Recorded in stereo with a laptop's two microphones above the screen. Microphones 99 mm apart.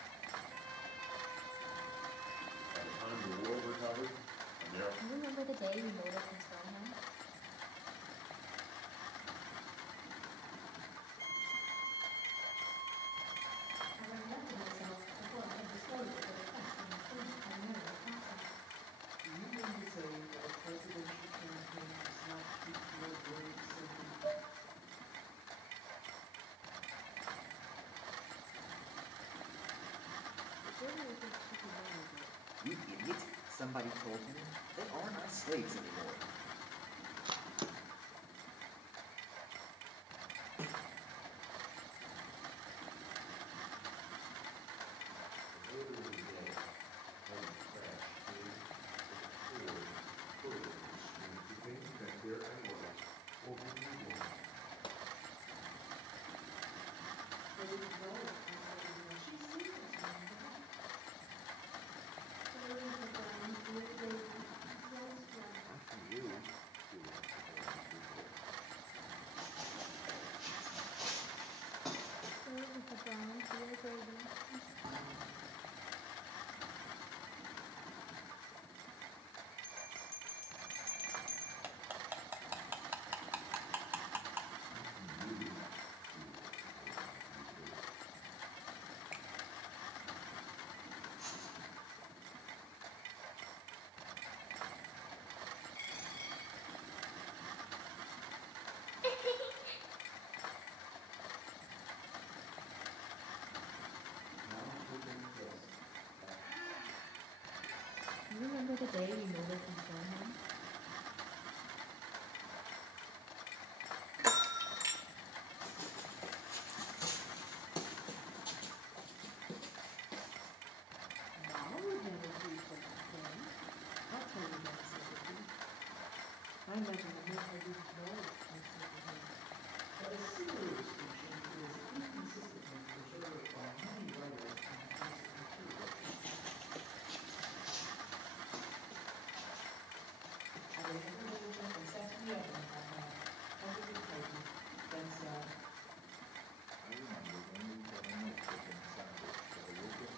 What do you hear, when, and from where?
0.5 s a trumpet: 5° left (ahead or behind), 5 m
2.7 s a man speaking: 70° right (ahead or behind), 1.5 m
5.0 s a woman speaking: 40° right (ahead or behind), 1.4 m
11.2 s a violin: 35° left (ahead or behind), 5 m
14.0 s a woman speaking: 70° right (ahead or behind), 4 m
19.2 s a woman speaking: 20° left (ahead or behind), 4 m
24.2 s dishes clattering: 65° left (ahead or behind), 1.1 m
30.7 s a woman speaking: 45° left (ahead or behind), 0.7 m
32.6 s a man speaking: 25° right (ahead or behind), 1.5 m
37.2 s a camera shutter: 55° right (ahead or behind), 0.5 m
40.6 s a snare drum: 20° right (ahead or behind), 0.6 m
45.5 s a man speaking: 75° right (ahead or behind), 4.5 m
51.5 s a man speaking: 15° left (ahead or behind), 2.5 m
54.8 s a gunshot: 55° left (ahead or behind), 0.6 m
57.6 s a woman speaking: 20° right (ahead or behind), 6.5 m
59.2 s a woman speaking: 50° right (ahead or behind), 2.5 m
62.5 s a woman speaking: 20° right (ahead or behind), 6 m
65.7 s a man speaking: 20° right (ahead or behind), 0.8 m
69.3 s running footsteps: 15° right (ahead or behind), 3.5 m; by 72.3 s centre (ahead or behind), 4.5 m
72.4 s a woman speaking: 25° left (ahead or behind), 0.6 m
74.8 s a thud: 70° right (ahead or behind), 4 m
79.6 s a bell: 75° right (ahead or behind), 1.8 m
81.6 s cutlery clinking: 20° right (ahead or behind), 1.1 m
84.7 s a man speaking: 40° right (ahead or behind), 5.5 m
89.1 s a finger snap: 10° right (ahead or behind), 0.7 m
91.2 s writing: centre (ahead or behind), 4.5 m
95.8 s a dropped coin: 35° left (ahead or behind), 4.5 m
99.0 s a giggle: 20° left (ahead or behind), 1.0 m
104.4 s a man speaking: 55° right (ahead or behind), 5.5 m
106.4 s a squeak: 35° left (ahead or behind), 2.5 m
108.3 s a woman speaking: 65° right (ahead or behind), 0.9 m
114.2 s a bell: 35° right (ahead or behind), 0.6 m
115.6 s running footsteps: 25° left (ahead or behind), 2 m; by 120.5 s 40° left (ahead or behind), 2.5 m
121.4 s a woman speaking: 45° left (ahead or behind), 3.5 m
124.1 s a woman speaking: 65° left (ahead or behind), 1.2 m
127.5 s a woman speaking: 90° left, 2.5 m
129.9 s a man speaking: 35° right (ahead or behind), 6 m
136.0 s running footsteps: 20° left (ahead or behind), 1.1 m; by 141.7 s 20° right (ahead or behind), 5.5 m
140.8 s a woman speaking: 20° left (ahead or behind), 3 m
146.8 s a man speaking: 25° right (ahead or behind), 1.1 m